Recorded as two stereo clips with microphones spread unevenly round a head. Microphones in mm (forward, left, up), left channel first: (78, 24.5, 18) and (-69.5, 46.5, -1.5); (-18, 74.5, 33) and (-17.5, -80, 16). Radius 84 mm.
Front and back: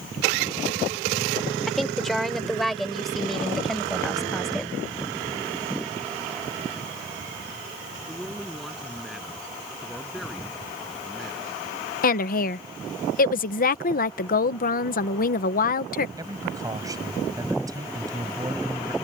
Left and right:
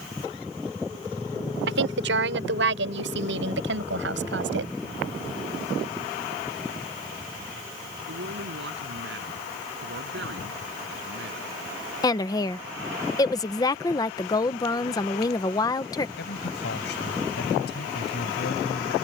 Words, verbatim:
I think the jarring of the wagon you see leaving the chemical house caused it. And her hair. It was exactly like the gold bronze on the wing of a wild turkey. Every precaution had been taken to avoid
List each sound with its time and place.
1.7 s a woman speaking: 95° right
8.1 s a man speaking: 100° right
12.0 s a woman speaking: 20° left
16.2 s a man speaking: 105° left